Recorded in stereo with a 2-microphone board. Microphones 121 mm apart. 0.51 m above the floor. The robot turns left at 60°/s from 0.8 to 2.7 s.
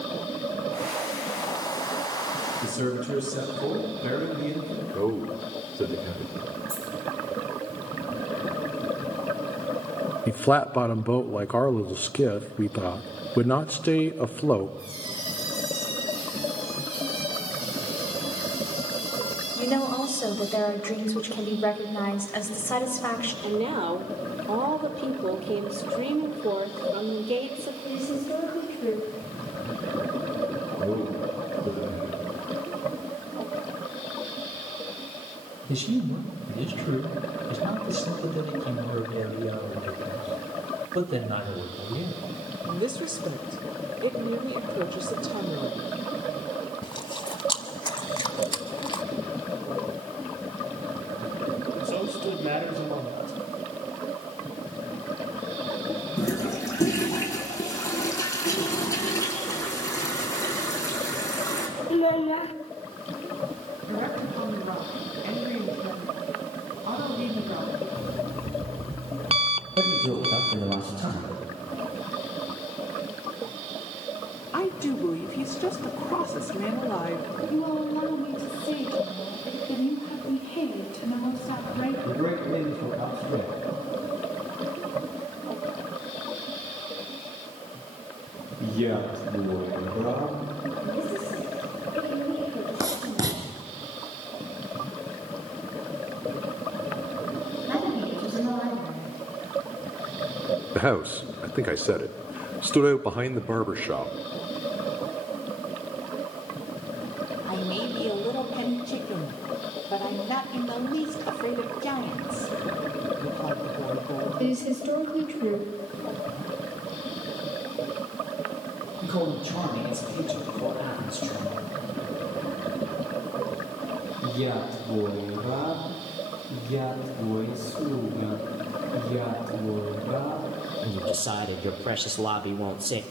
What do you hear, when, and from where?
2.6 s a man speaking: 80° right, 4.5 m; by 4.8 s 75° right (ahead or behind), 4.5 m
4.9 s a man speaking: 30° right (ahead or behind), 1.8 m
6.7 s a dropped coin: 45° right (ahead or behind), 5.5 m
10.3 s a man speaking: 15° left (ahead or behind), 0.6 m
14.8 s a squeak: 45° left (ahead or behind), 6 m
19.6 s a woman speaking: 15° left (ahead or behind), 3 m
23.4 s a woman speaking: 55° right (ahead or behind), 1.6 m
27.8 s a woman speaking: 20° left (ahead or behind), 3.5 m
30.8 s a man speaking: 65° right (ahead or behind), 8 m
35.7 s a man speaking: 60° right (ahead or behind), 3 m
42.7 s a woman speaking: 40° right (ahead or behind), 1.5 m
46.8 s chewing: 40° left (ahead or behind), 1.0 m
51.9 s a man speaking: 70° right (ahead or behind), 2 m
56.2 s a toilet flushing: 25° left (ahead or behind), 3.5 m
61.9 s a child speaking: 55° left (ahead or behind), 0.7 m
63.9 s a woman speaking: 75° right (ahead or behind), 5 m
68.0 s an alarm clock: 55° right (ahead or behind), 0.5 m
69.8 s a man speaking: 40° right (ahead or behind), 2.5 m
74.5 s a woman speaking: 20° left (ahead or behind), 1.1 m
77.5 s a woman speaking: 45° left (ahead or behind), 3.5 m
82.0 s a man speaking: 70° right (ahead or behind), 3.5 m
88.6 s a man speaking: 80° right, 7.5 m
90.8 s a woman speaking: 25° right (ahead or behind), 10 m
92.8 s writing: 30° right (ahead or behind), 3 m
97.7 s a woman speaking: 25° right (ahead or behind), 6.5 m
100.8 s a man speaking: 15° right (ahead or behind), 0.9 m
107.5 s a man speaking: 30° left (ahead or behind), 1.3 m
114.4 s a woman speaking: 70° right (ahead or behind), 2.5 m
119.0 s a man speaking: 45° right (ahead or behind), 7.5 m
124.2 s a man speaking: 65° right (ahead or behind), 5 m
130.8 s a man speaking: 45° right (ahead or behind), 1.5 m